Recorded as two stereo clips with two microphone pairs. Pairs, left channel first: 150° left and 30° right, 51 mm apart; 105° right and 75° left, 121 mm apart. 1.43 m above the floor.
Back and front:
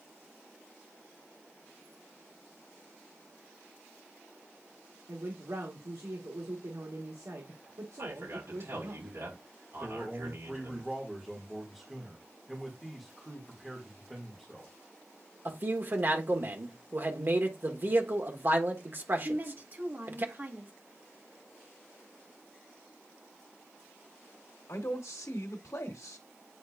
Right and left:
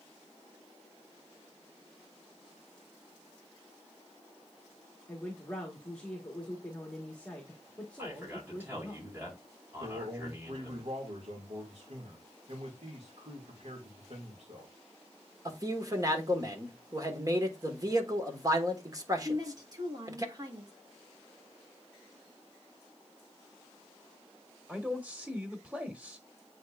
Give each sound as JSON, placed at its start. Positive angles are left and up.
{"t": 5.1, "sound": "a woman speaking", "azimuth_deg": -25, "distance_m": 1.5}
{"t": 8.0, "sound": "a man speaking", "azimuth_deg": 0, "distance_m": 4.5}
{"t": 9.8, "sound": "a man speaking", "azimuth_deg": 50, "distance_m": 2.0}
{"t": 15.4, "sound": "a man speaking", "azimuth_deg": 15, "distance_m": 1.6}
{"t": 19.2, "sound": "a woman speaking", "azimuth_deg": 20, "distance_m": 2.5}
{"t": 24.7, "sound": "a man speaking", "azimuth_deg": 155, "distance_m": 1.2}